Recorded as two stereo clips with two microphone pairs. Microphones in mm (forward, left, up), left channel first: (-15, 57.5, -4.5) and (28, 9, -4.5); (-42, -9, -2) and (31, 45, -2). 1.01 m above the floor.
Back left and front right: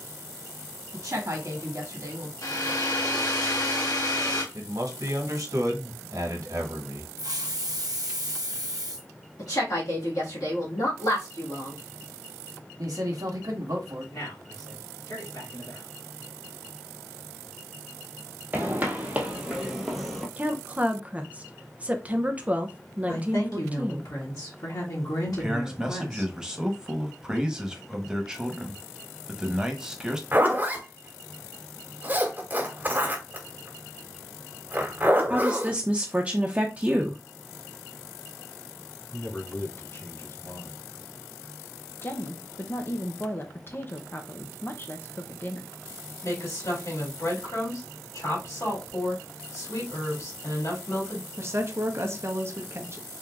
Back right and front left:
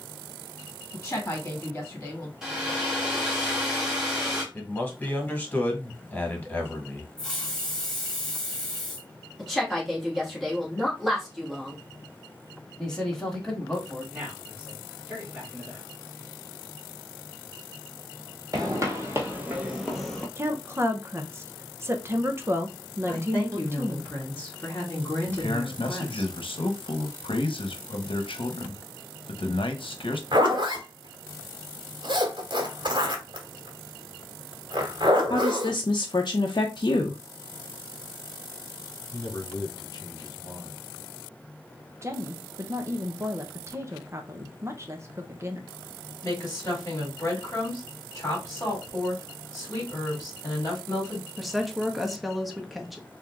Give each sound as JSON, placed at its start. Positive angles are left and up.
{"t": 0.9, "sound": "a woman speaking", "azimuth_deg": -80, "distance_m": 1.3}
{"t": 2.4, "sound": "a hair dryer", "azimuth_deg": 120, "distance_m": 1.8}
{"t": 4.5, "sound": "a man speaking", "azimuth_deg": -75, "distance_m": 1.3}
{"t": 7.2, "sound": "a hiss", "azimuth_deg": -65, "distance_m": 1.1}
{"t": 9.4, "sound": "a woman speaking", "azimuth_deg": 125, "distance_m": 2.0}
{"t": 12.8, "sound": "a man speaking", "azimuth_deg": -60, "distance_m": 1.1}
{"t": 14.1, "sound": "a man speaking", "azimuth_deg": 105, "distance_m": 1.8}
{"t": 18.5, "sound": "footsteps", "azimuth_deg": 0, "distance_m": 1.5}
{"t": 20.4, "sound": "a woman speaking", "azimuth_deg": 5, "distance_m": 0.6}
{"t": 23.1, "sound": "a woman speaking", "azimuth_deg": 150, "distance_m": 1.5}
{"t": 25.3, "sound": "a man speaking", "azimuth_deg": -130, "distance_m": 0.9}
{"t": 30.3, "sound": "a zipper", "azimuth_deg": 15, "distance_m": 1.3}
{"t": 35.3, "sound": "a woman speaking", "azimuth_deg": -120, "distance_m": 0.6}
{"t": 39.1, "sound": "a man speaking", "azimuth_deg": 175, "distance_m": 1.3}
{"t": 42.0, "sound": "a woman speaking", "azimuth_deg": 85, "distance_m": 0.8}
{"t": 46.2, "sound": "a woman speaking", "azimuth_deg": 155, "distance_m": 2.0}
{"t": 51.4, "sound": "a woman speaking", "azimuth_deg": -50, "distance_m": 0.8}